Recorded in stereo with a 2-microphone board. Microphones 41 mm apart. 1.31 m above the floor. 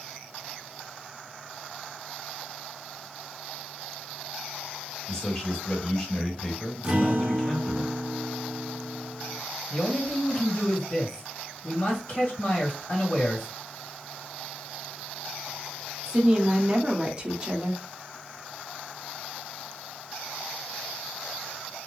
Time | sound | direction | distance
5.1 | a man speaking | 15° left (ahead or behind) | 1.3 m
6.8 | a guitar | 25° right (ahead or behind) | 0.5 m
9.7 | a man speaking | 35° left (ahead or behind) | 1.8 m
16.1 | a woman speaking | 25° right (ahead or behind) | 1.0 m